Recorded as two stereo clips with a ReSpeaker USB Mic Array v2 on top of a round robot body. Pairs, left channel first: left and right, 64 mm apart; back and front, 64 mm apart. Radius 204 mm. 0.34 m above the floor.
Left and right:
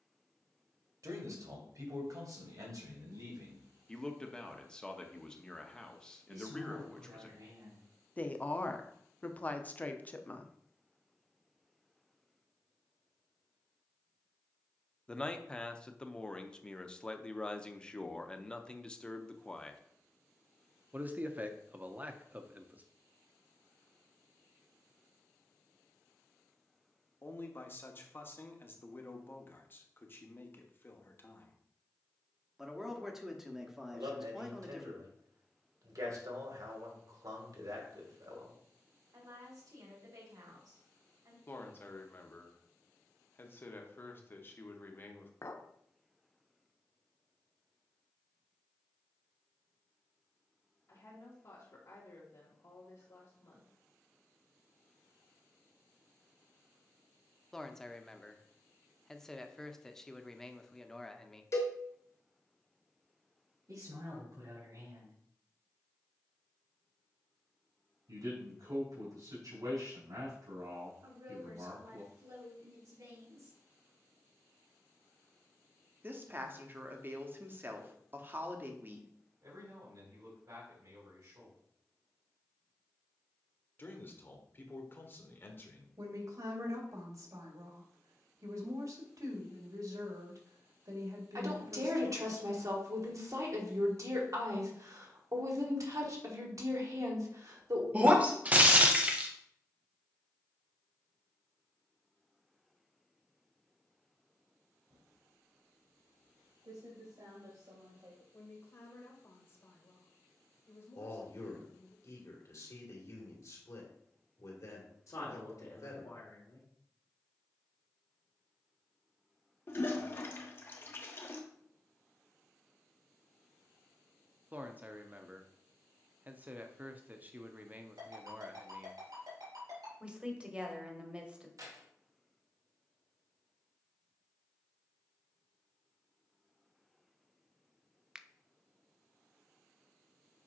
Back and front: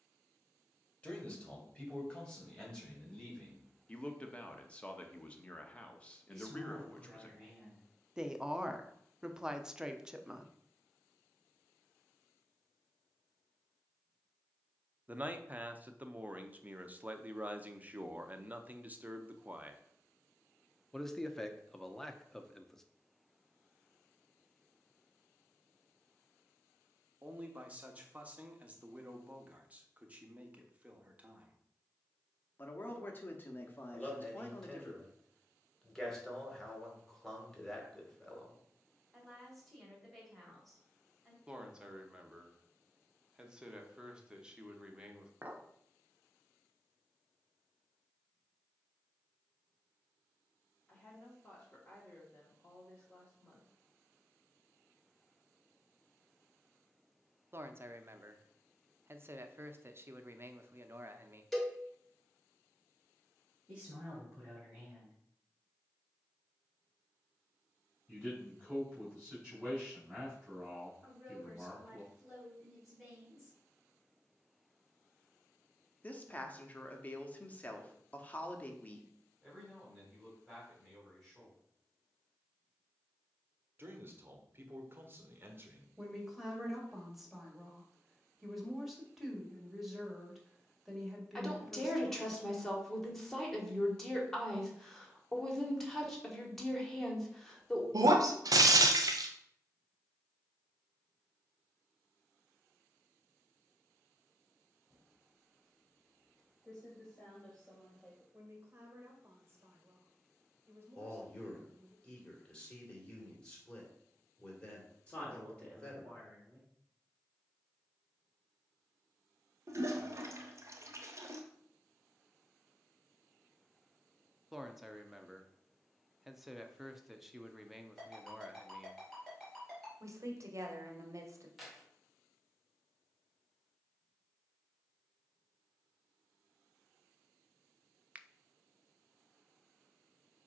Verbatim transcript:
During this talk, people were constantly entering and leaving. He looked about and saw that he was near a house, in the rear of which was a... "They are," replied Striped Chipmunk. The night passed at the moorings near a slightly rising shore, and nothing disturbed the quiet. What is the effect of a lack of emphasis? Only by such fussing as the widow Bogart's could she make it fill her time. When a World War Two and two make five, she was quite on the different. Gaston, how one clung to that good fellow. At last he entered the big house. And Florence, I remember, had said at first that she would remain with... I had no thoughts for either of them all this last month. Florence, I remember, had said at first that she would remain with Leonora and me. He smiled and put out her hand. You didn't cope with the situation after all, a rover's blood flowed in his veins. This passenger avails himself of holiday wheat. Every now and then he looked back at me over his shoulder. During this talk, people were constantly entering. When we clambered up on Spyro, he was more subdued and reserved than he had been. I don't dare to trust myself within sight of your dear eyes, or within touch of your dear hands. The what? This is the sound of someone typing. When we clambered up on Spyro, he was more all Europe eager to see the Union split. With them, Silo looked at him inquiringly. Florence, I remember, had said at first that she would remain with Leonora and me. We sleep together in the midst of...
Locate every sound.
1.0 s a man speaking: 110° right, 2 m; by 3.7 s 95° right, 3.5 m
3.9 s a man speaking: 145° left, 1.1 m
6.3 s a man speaking: 90° right, 4 m
8.2 s a woman speaking: 65° left, 0.9 m
15.1 s a man speaking: 30° left, 0.9 m
20.9 s a man speaking: 105° right, 0.8 m
27.2 s a man speaking: 55° left, 1.4 m
32.6 s a man speaking: 170° right, 1.4 m
33.9 s a man speaking: 95° right, 2.5 m
39.1 s a woman speaking: 90° right, 2.5 m
41.5 s a man speaking: 70° left, 1.3 m
45.4 s a clink: 60° left, 0.9 m
50.9 s a woman speaking: 110° left, 2.5 m
57.5 s a man speaking: 10° left, 0.9 m
61.5 s a cowbell: 90° left, 2 m
63.7 s a man speaking: 75° right, 3.5 m
68.1 s a man speaking: 80° right, 3.5 m
71.0 s a woman speaking: 85° right, 3.5 m
76.0 s a woman speaking: 125° right, 1.4 m
79.4 s a man speaking: 90° right, 3 m
83.8 s a man speaking: 45° left, 1.6 m
86.0 s a woman speaking: 85° right, 2.5 m
91.3 s a woman speaking: 95° right, 2.5 m
97.9 s breaking glass: 25° right, 0.6 m
104.9 s typing on a keyboard: 100° right, 2.5 m
108.3 s a woman speaking: 55° left, 1.9 m
111.0 s a man speaking: 110° left, 2.5 m
115.1 s a man speaking: 110° left, 2.5 m
119.7 s a toilet flushing: 40° left, 1.1 m
124.5 s a man speaking: 80° right, 0.8 m
128.0 s a ringtone: 90° right, 4 m
130.0 s a woman speaking: 20° right, 1.6 m
131.6 s keys jangling: 85° right, 1.9 m
138.2 s a finger snap: 30° right, 0.7 m